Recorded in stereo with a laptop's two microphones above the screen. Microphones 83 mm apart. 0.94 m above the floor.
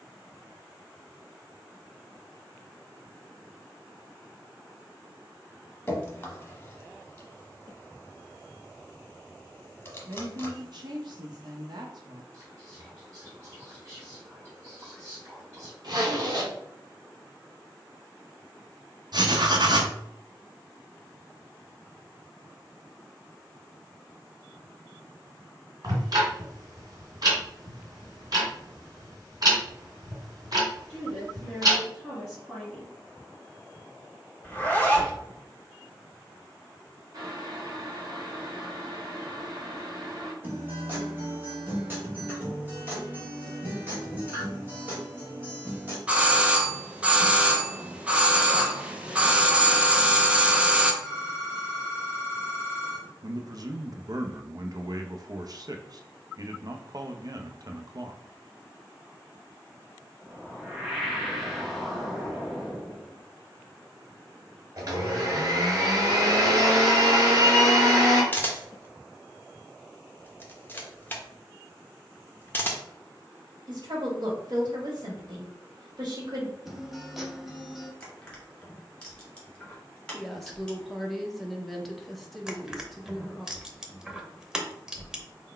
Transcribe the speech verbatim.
Maybe we should change these then, that's what. Judith married Thomas Pliny. When the presumed Bernard went away before six, he did not call again at ten o'clock. His troubled look filled her with sympathy, but she could... He asked little parties and invented festivities to do her off.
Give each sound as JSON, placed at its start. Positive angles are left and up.
{"t": 5.9, "sound": "dripping", "side_deg": 25, "distance_m": 0.9}
{"t": 10.1, "sound": "a woman speaking", "side_deg": -55, "distance_m": 0.8}
{"t": 12.3, "sound": "whispering", "side_deg": -35, "distance_m": 1.7}
{"t": 15.8, "sound": "a zipper", "side_deg": -55, "distance_m": 1.1}
{"t": 19.1, "sound": "writing", "side_deg": -60, "distance_m": 0.6}
{"t": 25.8, "sound": "ticking", "side_deg": -50, "distance_m": 1.8}
{"t": 30.9, "sound": "a woman speaking", "side_deg": 0, "distance_m": 1.6}
{"t": 34.4, "sound": "a zipper", "side_deg": 20, "distance_m": 1.2}
{"t": 37.1, "sound": "boiling", "side_deg": -50, "distance_m": 1.5}
{"t": 40.4, "sound": "a guitar", "side_deg": -25, "distance_m": 1.3}
{"t": 46.1, "sound": "a doorbell", "side_deg": -15, "distance_m": 0.6}
{"t": 51.0, "sound": "a phone ringing", "side_deg": -10, "distance_m": 1.6}
{"t": 53.2, "sound": "a man speaking", "side_deg": -50, "distance_m": 0.5}
{"t": 60.2, "sound": "a whoosh", "side_deg": -5, "distance_m": 1.3}
{"t": 64.8, "sound": "a blender", "side_deg": -45, "distance_m": 1.6}
{"t": 68.3, "sound": "a camera shutter", "side_deg": 25, "distance_m": 0.5}
{"t": 73.7, "sound": "a woman speaking", "side_deg": -55, "distance_m": 1.4}
{"t": 76.7, "sound": "a guitar", "side_deg": -5, "distance_m": 0.6}
{"t": 78.0, "sound": "crushing", "side_deg": 10, "distance_m": 1.0}
{"t": 80.1, "sound": "a woman speaking", "side_deg": 0, "distance_m": 0.5}
{"t": 82.5, "sound": "crushing", "side_deg": -5, "distance_m": 0.7}